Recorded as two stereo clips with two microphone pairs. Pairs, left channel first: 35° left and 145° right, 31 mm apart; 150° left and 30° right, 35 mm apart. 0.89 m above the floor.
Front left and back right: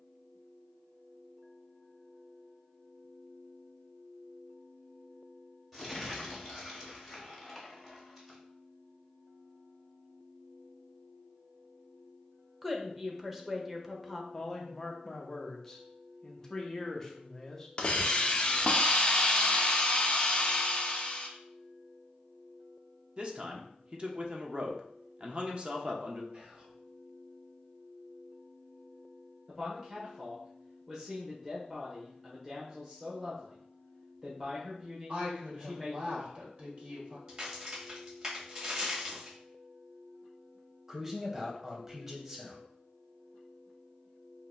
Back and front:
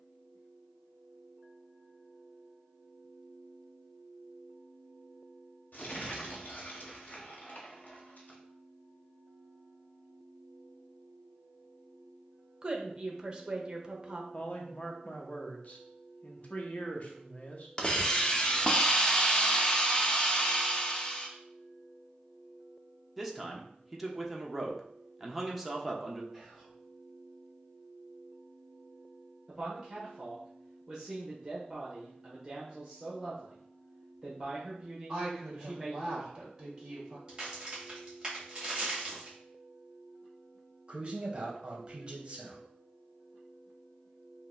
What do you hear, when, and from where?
5.7 s crumpling: 125° left, 1.2 m
12.6 s a woman speaking: 75° right, 0.8 m
14.3 s a man speaking: 110° left, 0.7 m
17.8 s a hiss: 85° left, 0.5 m
23.2 s a man speaking: 115° right, 0.8 m
26.3 s whispering: 115° right, 1.4 m
29.5 s a man speaking: 90° right, 1.0 m
35.1 s a woman speaking: 105° right, 2 m
37.3 s a crack: 95° right, 1.8 m
40.9 s a man speaking: 75° right, 1.1 m